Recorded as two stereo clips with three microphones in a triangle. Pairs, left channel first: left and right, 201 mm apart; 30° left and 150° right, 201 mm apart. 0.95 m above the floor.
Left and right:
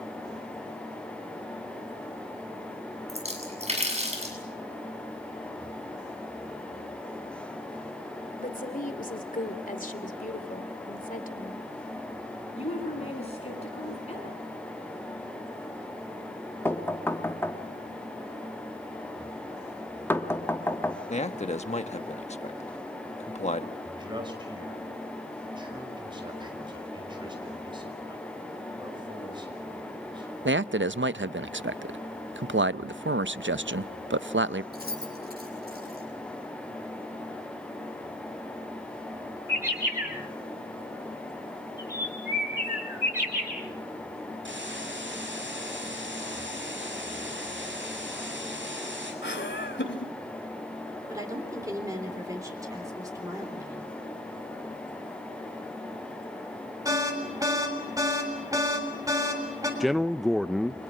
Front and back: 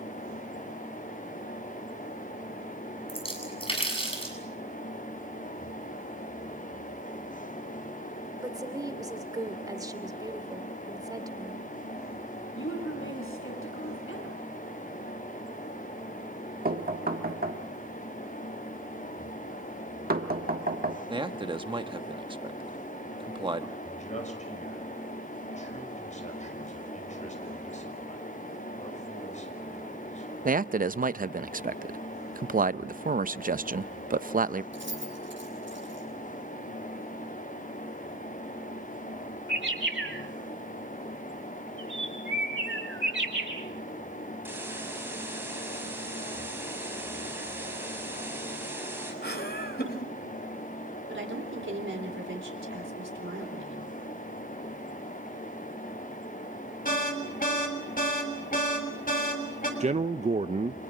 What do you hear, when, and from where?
3.1 s a splash: 35° right, 7 m
8.4 s a woman speaking: 140° left, 2.5 m
12.5 s a woman speaking: 30° left, 8.5 m
16.6 s knocking: 170° left, 1.3 m
21.1 s a man speaking: 145° left, 1.3 m
23.8 s a man speaking: 25° right, 5.5 m
30.4 s a man speaking: 100° right, 0.6 m
34.7 s keys jangling: 130° right, 8.5 m
39.5 s a bird: 170° right, 5.5 m
44.5 s a hiss: 70° right, 6.5 m
49.2 s laughter: 65° left, 3.5 m
51.1 s a woman speaking: 165° right, 3.5 m
56.9 s an alarm: 15° right, 3.5 m
59.8 s a man speaking: straight behind, 0.6 m